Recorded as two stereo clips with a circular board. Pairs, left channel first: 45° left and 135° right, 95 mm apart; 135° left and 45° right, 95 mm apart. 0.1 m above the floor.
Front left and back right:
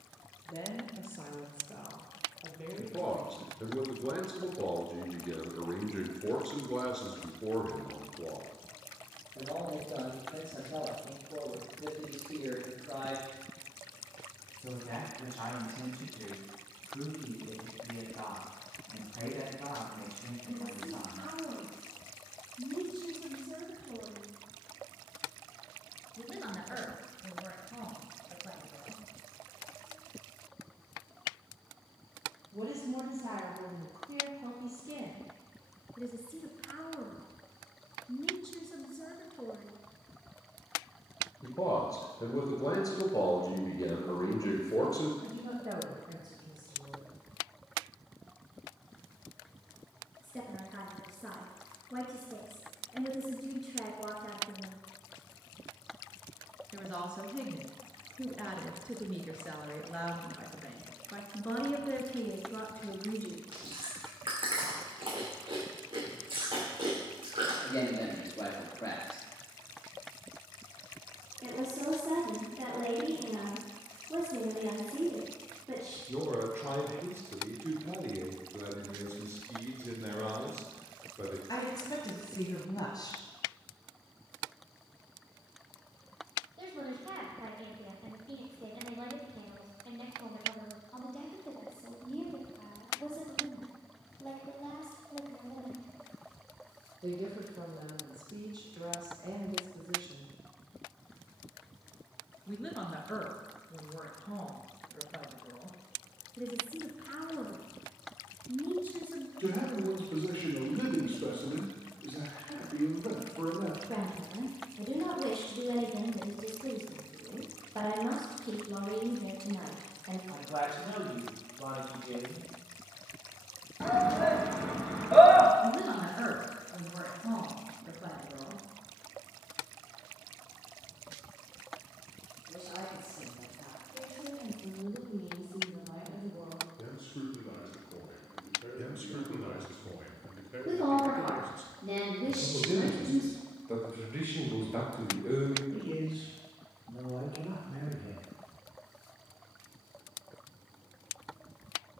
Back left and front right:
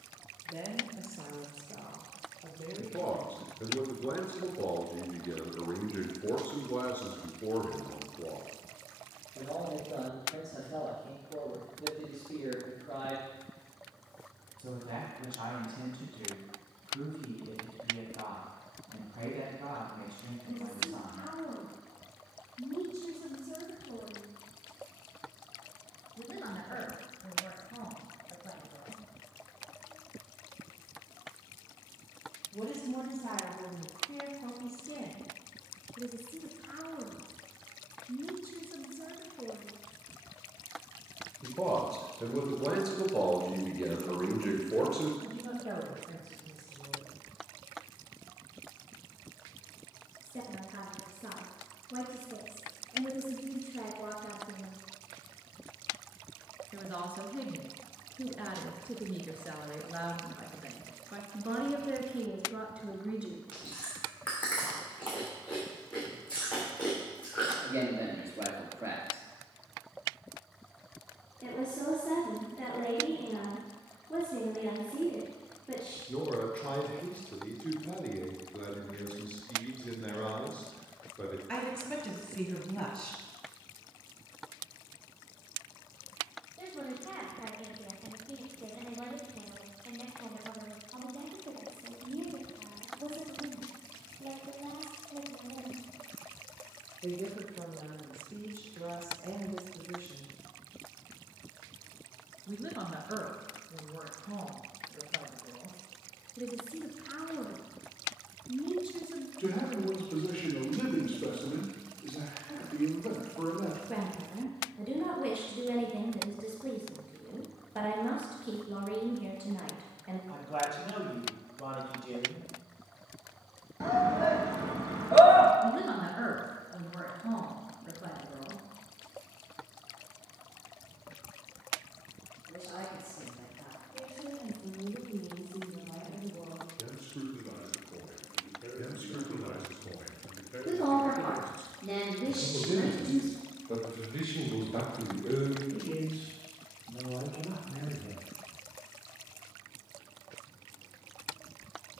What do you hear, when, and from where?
0.5 s a woman speaking: 15° left, 1.6 m; by 3.8 s 75° right, 2.5 m
2.8 s a man speaking: 150° left, 1.3 m
9.3 s a man speaking: 135° right, 3 m
14.6 s a man speaking: 75° right, 3 m
20.4 s a woman speaking: 115° right, 3.5 m
26.2 s a woman speaking: 140° left, 1.3 m
32.5 s a woman speaking: straight behind, 2.5 m
36.0 s a woman speaking: 30° right, 1.2 m
41.4 s a man speaking: 40° left, 1.7 m
45.2 s a woman speaking: 105° right, 3.5 m
50.2 s a woman speaking: 50° right, 1.4 m
56.7 s a woman speaking: 75° right, 1.1 m
61.3 s a woman speaking: 5° left, 1.2 m
63.5 s chewing: 150° right, 3 m
67.6 s a man speaking: 5° left, 2.0 m
71.4 s a woman speaking: 150° right, 1.9 m
76.1 s a man speaking: 160° right, 1.6 m
81.5 s a woman speaking: 55° left, 1.6 m
86.6 s a woman speaking: 115° right, 3 m
90.9 s a woman speaking: 35° right, 3 m
97.0 s a woman speaking: 105° right, 2.5 m
102.5 s a woman speaking: 40° right, 1.2 m
106.4 s a woman speaking: 105° right, 1.2 m
109.4 s a man speaking: 150° right, 2.5 m
113.9 s a woman speaking: 110° right, 1.9 m
120.3 s a man speaking: 130° right, 2.5 m
123.8 s a shout: 60° right, 1.4 m
125.6 s a woman speaking: 140° right, 1.5 m
132.5 s a woman speaking: 160° right, 3.5 m
133.9 s a woman speaking: 150° right, 3 m
136.8 s a man speaking: 35° left, 1.5 m
138.8 s a man speaking: 175° right, 1.6 m
140.7 s a woman speaking: 130° right, 2 m
142.2 s a man speaking: 75° right, 2 m
145.7 s a man speaking: 115° right, 3.5 m